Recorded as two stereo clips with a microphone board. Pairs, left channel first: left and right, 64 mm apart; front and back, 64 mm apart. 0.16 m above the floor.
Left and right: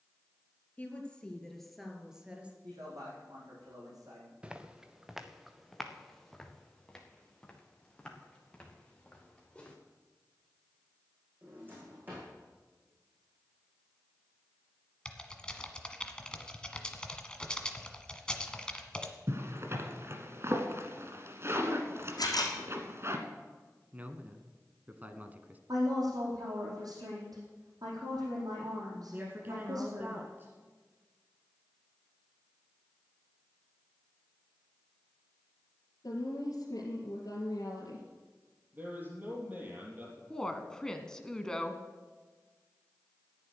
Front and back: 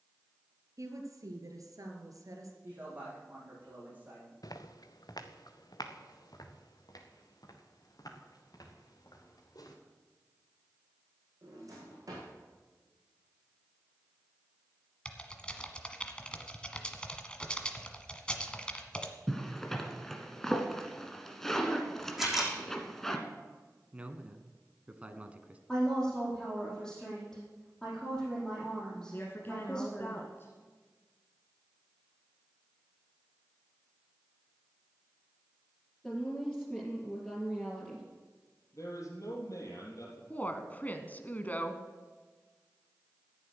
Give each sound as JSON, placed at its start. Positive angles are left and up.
{"t": 0.8, "sound": "a woman speaking", "azimuth_deg": 155, "distance_m": 2.5}
{"t": 2.6, "sound": "a man speaking", "azimuth_deg": -115, "distance_m": 7.0}
{"t": 4.4, "sound": "footsteps", "azimuth_deg": -15, "distance_m": 1.1}
{"t": 11.4, "sound": "a drawer", "azimuth_deg": -150, "distance_m": 5.0}
{"t": 15.1, "sound": "typing on a keyboard", "azimuth_deg": 45, "distance_m": 1.3}
{"t": 19.3, "sound": "a zipper", "azimuth_deg": -80, "distance_m": 1.5}
{"t": 22.2, "sound": "a camera shutter", "azimuth_deg": 95, "distance_m": 3.0}
{"t": 23.9, "sound": "a man speaking", "azimuth_deg": -130, "distance_m": 1.2}
{"t": 25.7, "sound": "a woman speaking", "azimuth_deg": -85, "distance_m": 4.5}
{"t": 29.1, "sound": "a woman speaking", "azimuth_deg": -40, "distance_m": 1.6}
{"t": 36.0, "sound": "a woman speaking", "azimuth_deg": 75, "distance_m": 3.5}
{"t": 38.7, "sound": "a man speaking", "azimuth_deg": -25, "distance_m": 4.0}
{"t": 40.3, "sound": "a woman speaking", "azimuth_deg": 20, "distance_m": 1.3}